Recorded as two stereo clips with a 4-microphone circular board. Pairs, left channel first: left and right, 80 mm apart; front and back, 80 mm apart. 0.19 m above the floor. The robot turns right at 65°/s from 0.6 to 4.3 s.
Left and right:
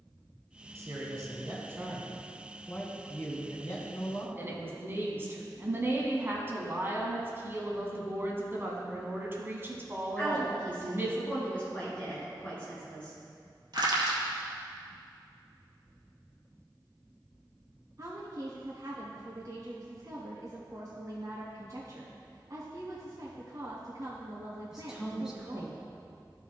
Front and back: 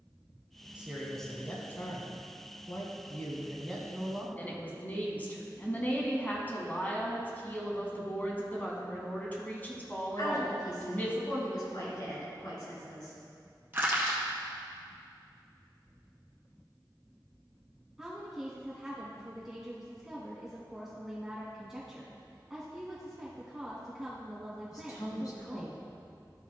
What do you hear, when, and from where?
0.8 s a man speaking: 115° right, 1.6 m; by 4.3 s 115° left, 1.6 m
4.4 s a woman speaking: 55° right, 1.4 m
10.2 s a woman speaking: 20° left, 2.5 m
13.7 s crushing: 115° right, 1.8 m
18.0 s a woman speaking: 100° right, 1.7 m
24.7 s a woman speaking: 10° right, 2 m